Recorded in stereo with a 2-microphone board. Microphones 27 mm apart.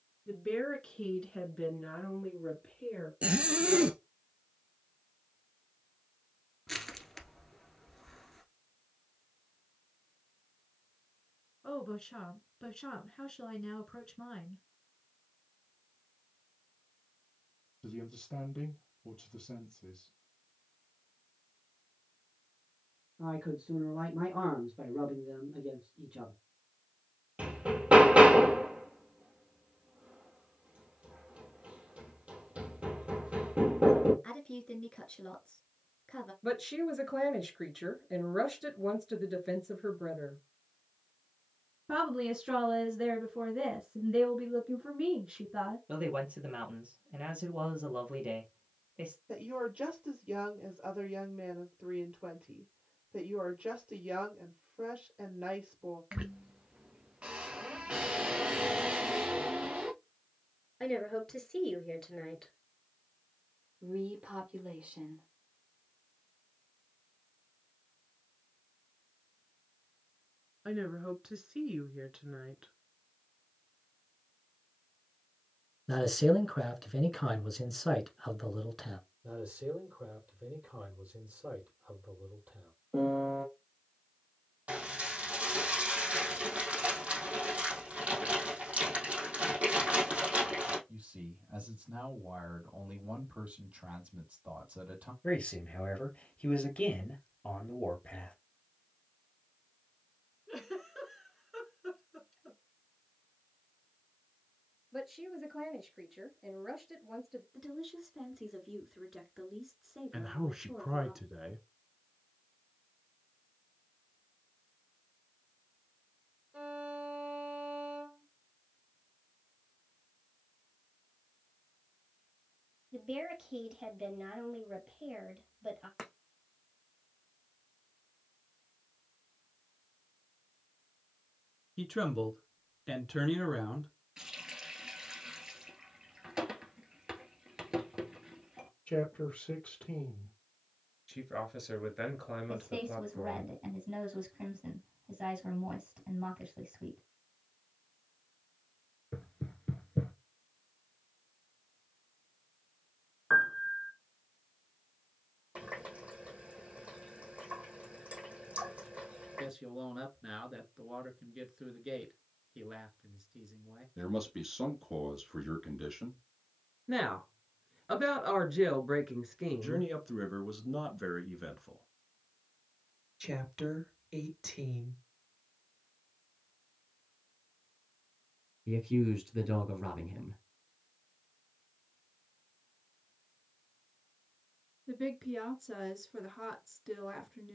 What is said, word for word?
The barricade had been not only repaired, Oh, Beauchamp, Beauchamp, how shall I now approach mine? To the understanding or to the senses? I could sooner light my arms by rubbing them against each other. Add a few thinly cut shallots. Cover. But she was a clannish creature, and rushed at once to the defense of her brother. Probably Estralla is there before this, and they will be looking for me, she thought. So they went to the mountains, and as it was a lovely day, they said that you are just as young as other young men of three and twenty, that you are just a young and fresh and nice boy. I never hoped to see you here tonight. Repopulation. I never hoped to see you here tonight. Not a sailing craft of any kind was in sight of the little town. Not a sailing craft of any kind was in sight of the little town. You see, as it's now wired, only one person transmits thoughts at a time. Very soon, however, he was again on the warpath. But she was a clannish creature, and rushed at once to the delicious fancies of youth reject the least savor. And how she cried today. The barricade had been not only repaired, but He trembled, and turning around, Chapter sixteen. Chief officer would then climb onto the platform. His face was red, and his nose was crimson. His eyes were moist and mawkishly sweet. Guess you'll own up now that the water can get through the gate. He laughed in his teasing way. There must be some cause for your condition. Now, about our jailbreaking scheme. The journey up the river was not very eventful. Chapter eighteen. He accused the dog of robbing him. The big piazza is for the hot, still afternoon.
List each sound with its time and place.
0.3 s a woman speaking: 20° left (ahead or behind), 1.6 m; by 3.1 s 25° left (ahead or behind), 2.5 m
3.2 s a zipper: 50° right (ahead or behind), 0.5 m
6.7 s crushing: 5° left (ahead or behind), 1.3 m
11.6 s a woman speaking: 25° left (ahead or behind), 1.2 m
17.8 s a man speaking: 25° left (ahead or behind), 2.5 m
23.2 s a man speaking: 40° right (ahead or behind), 2 m
27.4 s hammering: 55° right (ahead or behind), 2 m
34.2 s a woman speaking: 40° left (ahead or behind), 1.4 m
36.4 s a woman speaking: centre (ahead or behind), 2 m
41.9 s a woman speaking: 35° right (ahead or behind), 1.7 m
45.9 s a man speaking: 65° right (ahead or behind), 2.5 m
49.3 s a woman speaking: 55° right (ahead or behind), 3 m
56.1 s a squeak: 45° right (ahead or behind), 1.1 m
60.8 s a woman speaking: 20° left (ahead or behind), 2.5 m
63.8 s a woman speaking: 60° right (ahead or behind), 3 m
70.7 s a woman speaking: 25° right (ahead or behind), 1.1 m
75.9 s a man speaking: 5° left (ahead or behind), 1.2 m
79.2 s a man speaking: 65° right (ahead or behind), 3.5 m
82.9 s a piano: centre (ahead or behind), 1.4 m
84.7 s dishes clattering: 70° right (ahead or behind), 3 m
90.9 s a man speaking: 70° right (ahead or behind), 3.5 m
95.2 s a man speaking: 55° left (ahead or behind), 2.0 m
100.5 s a giggle: 5° right (ahead or behind), 1.8 m
104.9 s a woman speaking: 5° right (ahead or behind), 2 m
107.5 s a woman speaking: 10° right (ahead or behind), 1.8 m
110.1 s a man speaking: 15° right (ahead or behind), 1.2 m
116.5 s a violin: 70° right (ahead or behind), 3 m
122.9 s a woman speaking: 30° right (ahead or behind), 2.5 m
126.0 s chopping: centre (ahead or behind), 1.0 m
131.8 s a man speaking: 5° left (ahead or behind), 1.5 m
134.2 s a running tap: 30° right (ahead or behind), 1.3 m
138.9 s a man speaking: 45° left (ahead or behind), 1.8 m
141.1 s a man speaking: 5° right (ahead or behind), 1.8 m
142.5 s a woman speaking: 45° right (ahead or behind), 3.5 m
149.1 s knocking: 35° left (ahead or behind), 1.0 m
153.3 s a piano: 15° left (ahead or behind), 0.6 m
155.6 s a running tap: 70° right (ahead or behind), 3 m
159.4 s a man speaking: 25° right (ahead or behind), 1.6 m
164.0 s a man speaking: 15° right (ahead or behind), 1.6 m
166.9 s a woman speaking: 10° right (ahead or behind), 1.4 m
169.5 s a man speaking: centre (ahead or behind), 1.3 m
173.2 s a woman speaking: 20° right (ahead or behind), 2 m
178.7 s a man speaking: 20° right (ahead or behind), 2.5 m
184.9 s a woman speaking: centre (ahead or behind), 1.4 m